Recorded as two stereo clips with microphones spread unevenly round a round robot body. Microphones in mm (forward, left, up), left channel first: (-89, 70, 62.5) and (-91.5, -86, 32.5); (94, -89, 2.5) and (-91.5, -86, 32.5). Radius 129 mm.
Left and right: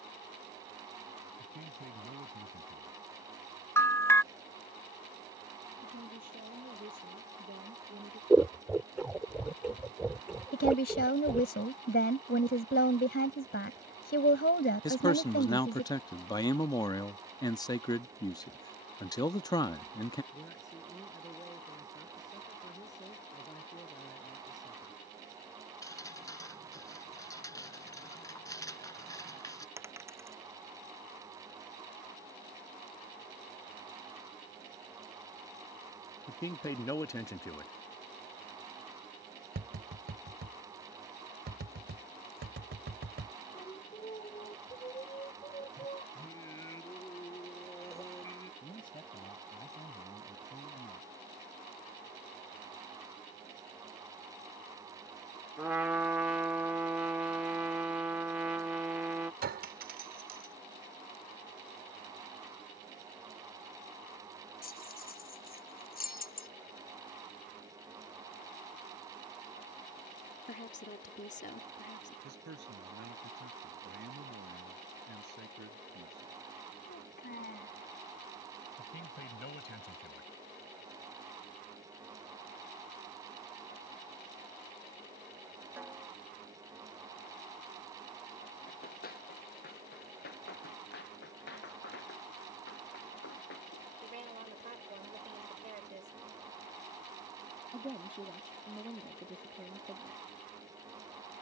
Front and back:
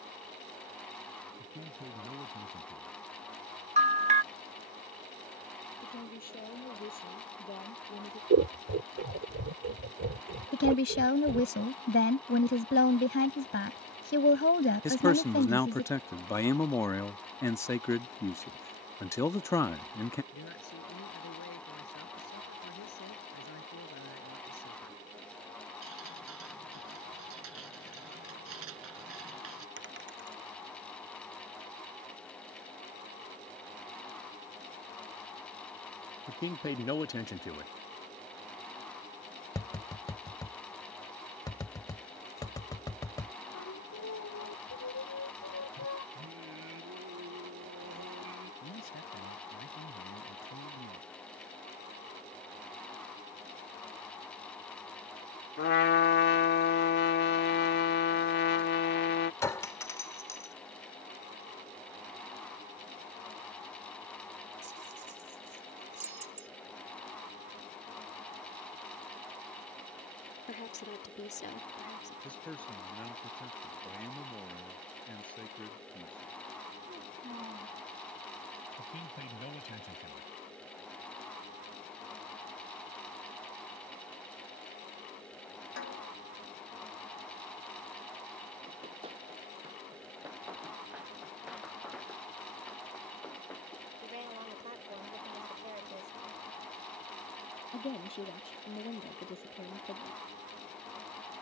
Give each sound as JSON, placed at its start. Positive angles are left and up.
{"t": 1.4, "sound": "a man speaking", "azimuth_deg": -110}
{"t": 3.8, "sound": "a bell", "azimuth_deg": 170}
{"t": 5.8, "sound": "a woman speaking", "azimuth_deg": -40}
{"t": 8.3, "sound": "scissors", "azimuth_deg": -175}
{"t": 10.5, "sound": "a woman speaking", "azimuth_deg": 45}
{"t": 14.8, "sound": "a man speaking", "azimuth_deg": 30}
{"t": 20.3, "sound": "a man speaking", "azimuth_deg": 15}
{"t": 25.8, "sound": "dripping", "azimuth_deg": 160}
{"t": 29.8, "sound": "a dropped coin", "azimuth_deg": -165}
{"t": 36.3, "sound": "a man speaking", "azimuth_deg": 15}
{"t": 39.5, "sound": "tapping", "azimuth_deg": -75}
{"t": 43.5, "sound": "singing", "azimuth_deg": 20}
{"t": 46.1, "sound": "singing", "azimuth_deg": 160}
{"t": 48.6, "sound": "a man speaking", "azimuth_deg": 20}
{"t": 55.6, "sound": "a trumpet", "azimuth_deg": -10}
{"t": 59.4, "sound": "a clink", "azimuth_deg": -75}
{"t": 64.6, "sound": "keys jangling", "azimuth_deg": 115}
{"t": 70.5, "sound": "a woman speaking", "azimuth_deg": 45}
{"t": 72.2, "sound": "a man speaking", "azimuth_deg": -85}
{"t": 76.8, "sound": "a child speaking", "azimuth_deg": 110}
{"t": 78.8, "sound": "a man speaking", "azimuth_deg": 60}
{"t": 85.8, "sound": "a snare drum", "azimuth_deg": -5}
{"t": 88.7, "sound": "running footsteps", "azimuth_deg": 110}
{"t": 94.0, "sound": "a woman speaking", "azimuth_deg": -125}
{"t": 97.7, "sound": "a woman speaking", "azimuth_deg": -25}